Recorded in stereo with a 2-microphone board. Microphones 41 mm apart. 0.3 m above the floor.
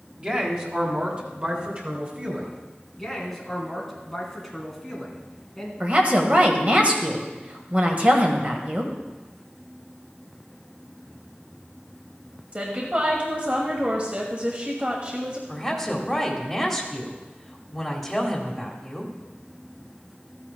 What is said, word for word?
Gangs are marked by fraternal feeling. Gangs are marked by fraternal feeling. And perhaps he'll write and ask you when I tell him about you. Said goodbye to us on her doorstep as if she thought she was... Perhaps he'll write and ask you when I tell him about you.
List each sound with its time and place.
0.2 s a man speaking: 25° right (ahead or behind), 1.3 m; by 2.5 s 45° right (ahead or behind), 3.5 m
3.0 s a man speaking: 5° left (ahead or behind), 2.5 m
5.8 s a woman speaking: 35° right (ahead or behind), 1.3 m
12.5 s a woman speaking: 30° right (ahead or behind), 1.2 m
15.5 s a woman speaking: centre (ahead or behind), 1.3 m